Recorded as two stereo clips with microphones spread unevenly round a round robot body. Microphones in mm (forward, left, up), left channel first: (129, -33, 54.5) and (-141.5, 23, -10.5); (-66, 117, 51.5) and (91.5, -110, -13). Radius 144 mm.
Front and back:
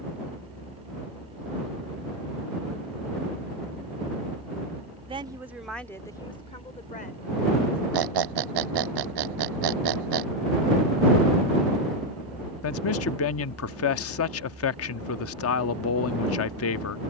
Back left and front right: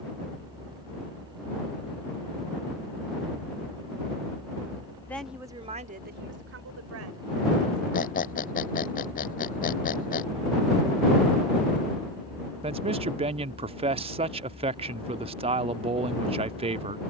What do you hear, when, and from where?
5.1 s a woman speaking: 140° right; by 7.8 s 75° right
7.9 s a squeak: 175° left
12.6 s a man speaking: 25° right